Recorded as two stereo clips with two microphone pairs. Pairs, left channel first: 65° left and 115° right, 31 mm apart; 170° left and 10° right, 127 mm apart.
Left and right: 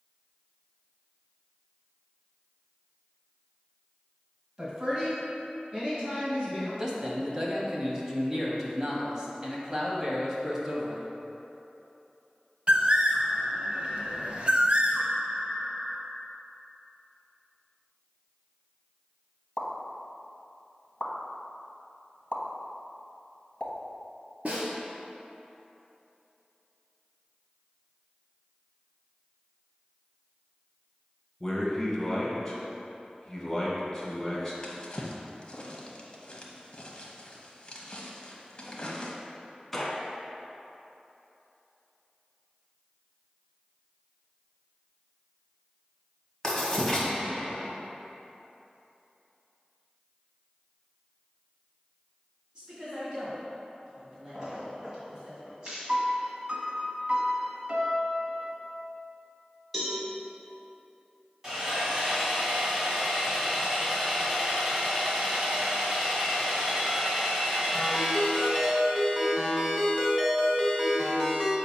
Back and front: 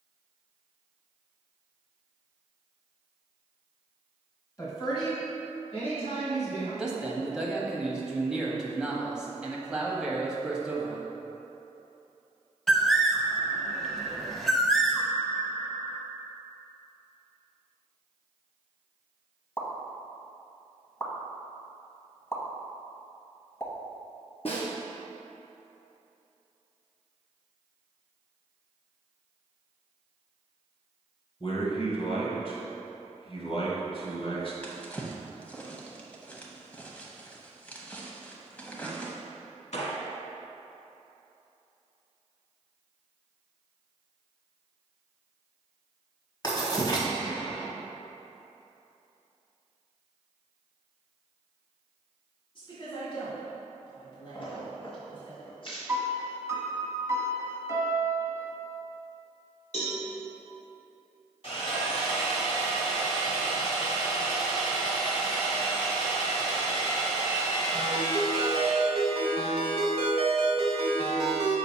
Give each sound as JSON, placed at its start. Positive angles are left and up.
{"t": 4.6, "sound": "a woman speaking", "azimuth_deg": -160, "distance_m": 1.4}
{"t": 6.8, "sound": "a man speaking", "azimuth_deg": -85, "distance_m": 1.0}
{"t": 12.7, "sound": "a bird", "azimuth_deg": -100, "distance_m": 0.6}
{"t": 19.6, "sound": "a pop", "azimuth_deg": 105, "distance_m": 0.7}
{"t": 24.4, "sound": "a snare drum", "azimuth_deg": -155, "distance_m": 1.6}
{"t": 31.4, "sound": "a man speaking", "azimuth_deg": 140, "distance_m": 1.6}
{"t": 34.6, "sound": "a drawer", "azimuth_deg": 90, "distance_m": 0.8}
{"t": 39.7, "sound": "a gunshot", "azimuth_deg": 145, "distance_m": 0.7}
{"t": 46.4, "sound": "writing", "azimuth_deg": 135, "distance_m": 1.5}
{"t": 52.5, "sound": "a woman speaking", "azimuth_deg": -160, "distance_m": 2.0}
{"t": 54.3, "sound": "a splash", "azimuth_deg": -175, "distance_m": 1.8}
{"t": 55.9, "sound": "a piano", "azimuth_deg": -70, "distance_m": 0.7}
{"t": 59.7, "sound": "a cowbell", "azimuth_deg": 160, "distance_m": 1.9}
{"t": 61.4, "sound": "sawing", "azimuth_deg": 180, "distance_m": 1.9}
{"t": 67.7, "sound": "a ringtone", "azimuth_deg": -15, "distance_m": 1.2}